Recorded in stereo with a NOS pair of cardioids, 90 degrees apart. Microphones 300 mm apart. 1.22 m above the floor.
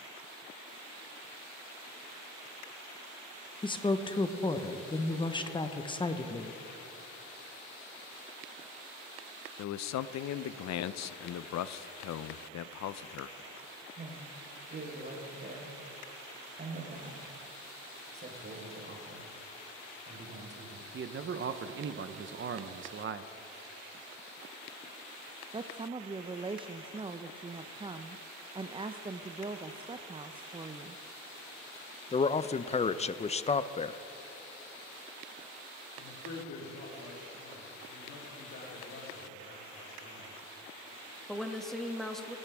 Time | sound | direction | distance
3.6 | a woman speaking | 15° left | 1.0 m
9.6 | a man speaking | 65° left | 0.7 m
14.0 | a man speaking | 35° right | 4.5 m
20.9 | a man speaking | 40° right | 0.9 m
25.5 | a woman speaking | 15° right | 0.6 m
32.1 | a man speaking | 20° left | 0.6 m
36.0 | a man speaking | 65° left | 3.5 m
41.3 | a woman speaking | straight ahead | 1.6 m